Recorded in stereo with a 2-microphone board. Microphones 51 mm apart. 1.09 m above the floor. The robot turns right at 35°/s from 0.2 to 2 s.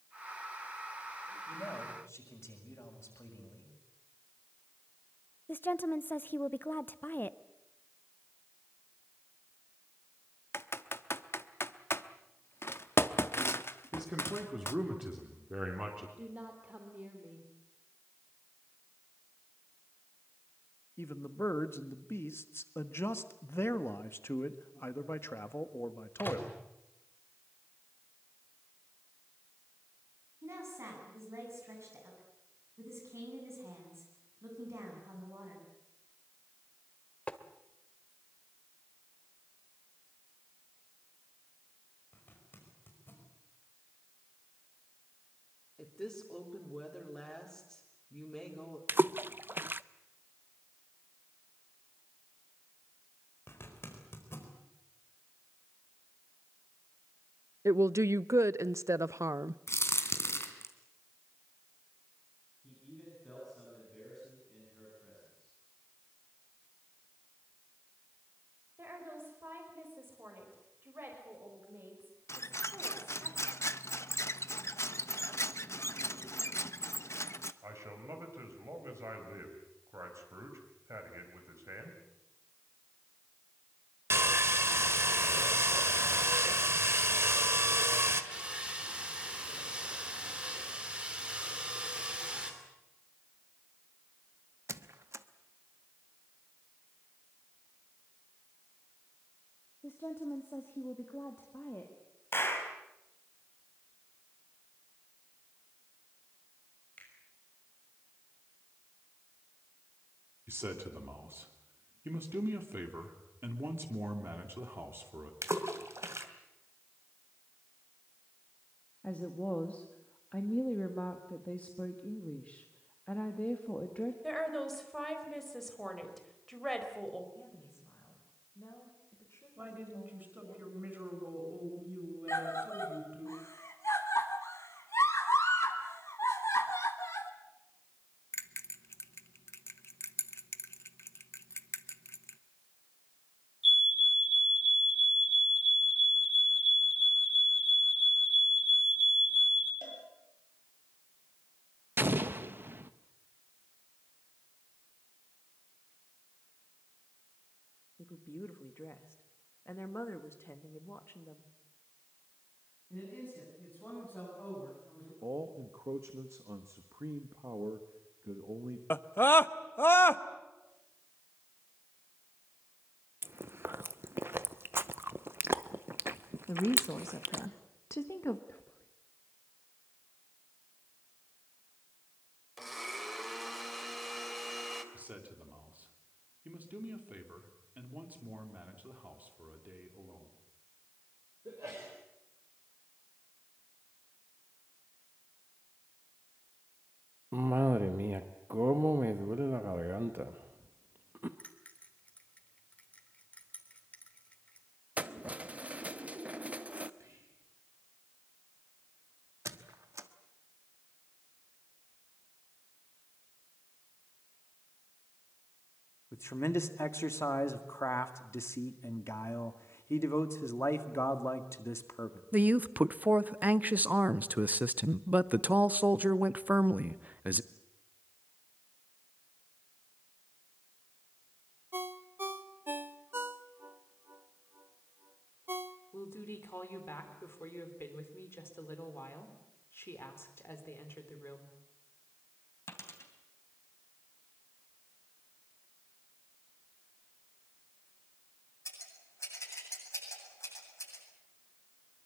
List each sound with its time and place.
1.5 s a man speaking: 60° left (ahead or behind), 6 m; by 3.7 s 75° left (ahead or behind), 6 m
5.5 s a woman speaking: 45° left (ahead or behind), 0.8 m
10.5 s typing on a keyboard: 60° left (ahead or behind), 0.9 m
13.9 s a man speaking: 30° right (ahead or behind), 3.5 m
16.2 s a woman speaking: 30° right (ahead or behind), 3 m
21.0 s a man speaking: 60° left (ahead or behind), 1.4 m
26.2 s a microwave: 50° left (ahead or behind), 4.5 m
30.4 s a woman speaking: 70° right (ahead or behind), 9 m
37.3 s tapping: 25° left (ahead or behind), 1.4 m
42.1 s a zipper: 45° left (ahead or behind), 6 m
45.8 s a woman speaking: 10° left (ahead or behind), 3.5 m
48.9 s a splash: 45° right (ahead or behind), 0.6 m
53.5 s a zipper: 60° left (ahead or behind), 4.5 m
57.6 s a woman speaking: 80° right, 0.6 m
59.7 s a crack: 65° left (ahead or behind), 2.5 m
62.6 s a man speaking: 5° left (ahead or behind), 8 m
68.8 s a woman speaking: 50° right (ahead or behind), 5 m
72.3 s a squeak: 70° left (ahead or behind), 0.9 m
77.6 s a man speaking: 75° right (ahead or behind), 5 m
84.1 s sawing: 65° right (ahead or behind), 1.8 m
88.3 s sawing: 25° right (ahead or behind), 3.5 m
94.7 s a squeak: 70° right (ahead or behind), 1.0 m
99.8 s a woman speaking: 55° left (ahead or behind), 2.5 m
102.3 s a clap: 55° left (ahead or behind), 4.5 m
107.0 s a finger snap: 30° left (ahead or behind), 6 m
110.5 s a man speaking: 55° right (ahead or behind), 2.5 m
115.4 s a splash: 70° right (ahead or behind), 2 m
119.0 s a woman speaking: 30° left (ahead or behind), 1.6 m
124.2 s a woman speaking: 5° left (ahead or behind), 4 m
127.3 s a woman speaking: 75° left (ahead or behind), 5 m
129.6 s a woman speaking: 40° right (ahead or behind), 8.5 m
132.3 s a scream: 85° left, 3 m
138.3 s a bell: 65° left (ahead or behind), 1.0 m
143.6 s a fire alarm: 10° right (ahead or behind), 3 m
149.8 s a cowbell: 15° right (ahead or behind), 6 m
152.0 s an explosion: 50° right (ahead or behind), 1.0 m
158.0 s a woman speaking: 55° left (ahead or behind), 1.9 m
162.9 s a man speaking: 25° left (ahead or behind), 9.5 m
165.2 s a man speaking: 80° right, 1.4 m
168.9 s a scream: 50° left (ahead or behind), 1.0 m
173.2 s chewing: 55° right (ahead or behind), 0.7 m
176.5 s a woman speaking: 75° left (ahead or behind), 1.2 m
178.5 s whispering: 55° left (ahead or behind), 1.2 m
182.6 s a blender: centre (ahead or behind), 3 m
184.9 s a man speaking: 35° right (ahead or behind), 3 m
191.4 s a sneeze: 80° right, 5.5 m
197.3 s a cough: 50° right (ahead or behind), 1.1 m
201.4 s a bell: 30° left (ahead or behind), 2.5 m
205.0 s keys jangling: 30° right (ahead or behind), 0.9 m
207.0 s whispering: 85° right, 5.5 m
209.4 s a squeak: 80° right, 1.3 m
216.1 s a man speaking: 70° left (ahead or behind), 1.8 m
222.3 s a man speaking: 35° right (ahead or behind), 0.6 m
231.7 s a ringtone: 50° right (ahead or behind), 1.0 m
235.9 s a woman speaking: 55° left (ahead or behind), 4 m
242.7 s a dropped coin: 70° left (ahead or behind), 3 m
248.7 s scissors: 80° left, 8.5 m